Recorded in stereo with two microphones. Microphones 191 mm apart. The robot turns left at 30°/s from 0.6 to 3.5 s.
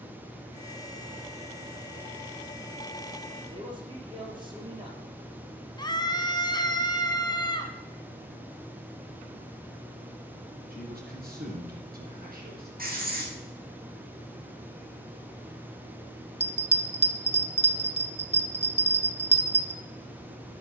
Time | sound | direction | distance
3.5 | a man speaking | 25° right (ahead or behind) | 3.5 m
5.8 | a scream | 20° left (ahead or behind) | 1.5 m
10.7 | a man speaking | 55° right (ahead or behind) | 4.5 m
12.8 | writing | 50° right (ahead or behind) | 3.5 m
16.4 | a bell | 30° left (ahead or behind) | 1.0 m